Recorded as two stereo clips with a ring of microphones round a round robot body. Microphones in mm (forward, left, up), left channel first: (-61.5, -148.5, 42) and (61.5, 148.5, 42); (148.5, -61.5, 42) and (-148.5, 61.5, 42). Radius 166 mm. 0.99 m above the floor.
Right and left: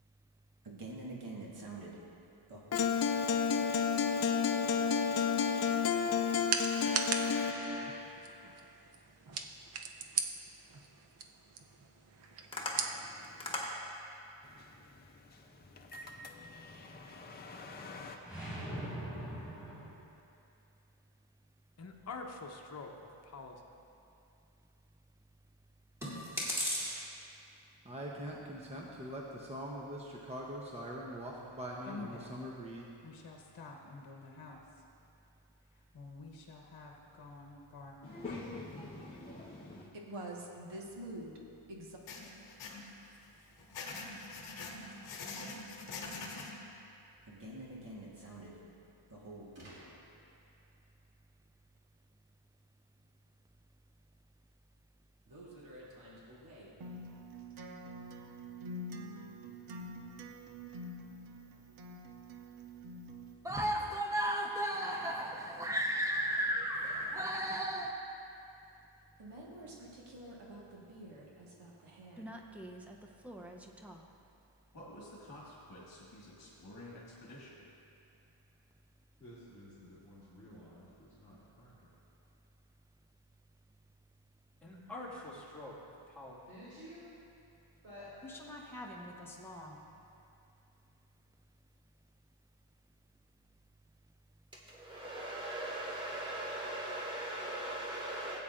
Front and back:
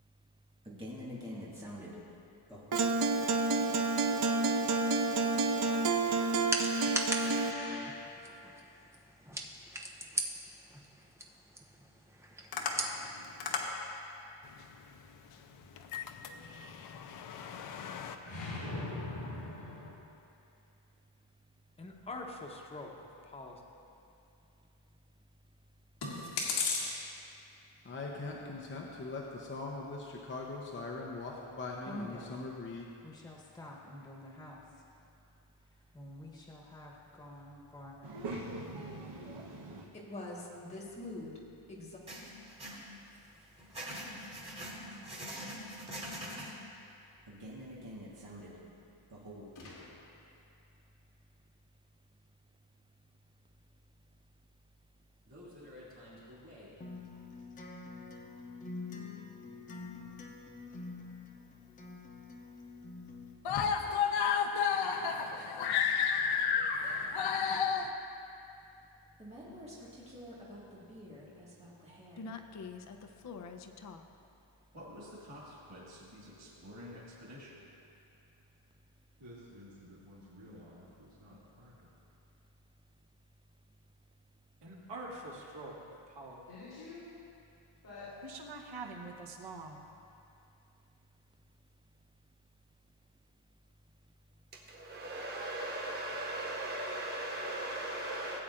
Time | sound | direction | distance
0.7 | a man speaking | 85° left | 1.3 m
2.7 | a guitar | 160° right | 0.6 m
6.5 | crushing | 80° left | 0.7 m
12.5 | tapping | 40° right | 1.2 m
14.4 | a microwave | 50° right | 0.6 m
18.3 | a whoosh | 20° right | 3.5 m
21.8 | a man speaking | 90° right | 0.8 m
26.0 | chewing | 15° right | 2 m
27.9 | a man speaking | 5° left | 0.8 m
31.9 | a woman speaking | 100° right | 1.0 m
38.0 | a child speaking | 175° left | 0.8 m
39.9 | a woman speaking | 50° left | 1.5 m
42.1 | writing | 130° right | 1.1 m
47.3 | a man speaking | 120° left | 1.4 m
49.5 | a gunshot | 10° left | 2.5 m
55.2 | a man speaking | 105° left | 2.5 m
56.8 | a guitar | 45° left | 0.7 m
63.5 | a scream | 15° right | 0.8 m
69.2 | a woman speaking | 85° left | 1.7 m
72.2 | a woman speaking | 15° right | 0.7 m
74.7 | a man speaking | 160° right | 1.7 m
79.2 | a man speaking | 165° left | 2.5 m
84.6 | a man speaking | 160° left | 1.9 m
86.5 | a woman speaking | 10° left | 3.5 m
88.2 | a woman speaking | 165° left | 1.1 m
94.5 | a hair dryer | 130° left | 0.6 m